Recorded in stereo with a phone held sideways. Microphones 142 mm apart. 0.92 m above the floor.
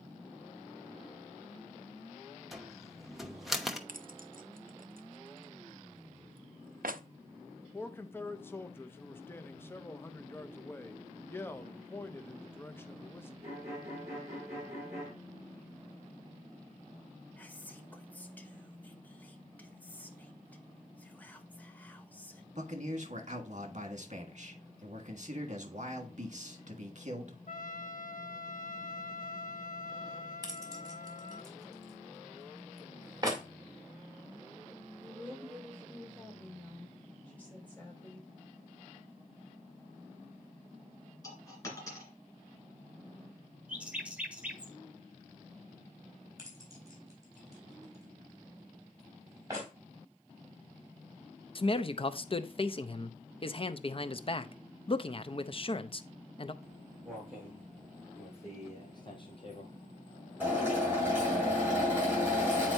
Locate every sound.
2.5 s a cupboard door: centre (ahead or behind), 0.9 m
3.9 s keys jangling: 85° right, 0.5 m
7.7 s a man speaking: 15° left (ahead or behind), 0.6 m
13.4 s a violin: 20° right (ahead or behind), 3.5 m
17.4 s whispering: 10° left (ahead or behind), 0.9 m
22.6 s a man speaking: 60° right (ahead or behind), 1.4 m
27.5 s a trumpet: 80° left, 0.8 m
30.4 s keys jangling: 30° right (ahead or behind), 1.9 m
35.0 s a woman speaking: 10° left (ahead or behind), 4 m
41.2 s a dropped coin: 25° left (ahead or behind), 2 m
43.7 s a bird: 10° right (ahead or behind), 1.4 m
46.4 s keys jangling: 25° right (ahead or behind), 4 m
51.5 s a man speaking: 40° left (ahead or behind), 0.6 m
56.6 s footsteps: centre (ahead or behind), 3.5 m; by 61.4 s 65° left (ahead or behind), 2.5 m
60.4 s a drill: 15° right (ahead or behind), 5.5 m